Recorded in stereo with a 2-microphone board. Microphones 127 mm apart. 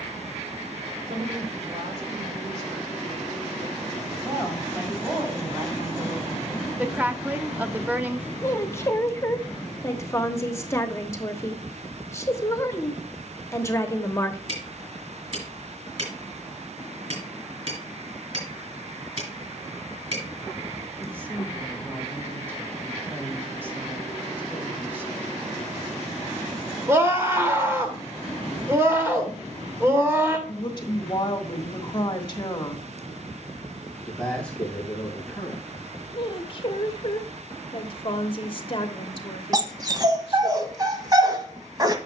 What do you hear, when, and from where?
1.1 s a woman speaking: 70° right (ahead or behind), 3 m
4.2 s a woman speaking: 20° right (ahead or behind), 3.5 m
6.8 s a woman speaking: 15° right (ahead or behind), 0.8 m
8.4 s a woman speaking: 20° left (ahead or behind), 1.0 m
14.5 s hammering: 60° right (ahead or behind), 4.5 m
21.0 s a woman speaking: 15° right (ahead or behind), 2.5 m
26.9 s a scream: 20° right (ahead or behind), 2.5 m
30.5 s a woman speaking: 35° left (ahead or behind), 1.5 m
34.0 s a man speaking: 10° left (ahead or behind), 3 m
36.1 s a woman speaking: 40° left (ahead or behind), 1.1 m
39.5 s a dog barking: 30° right (ahead or behind), 1.2 m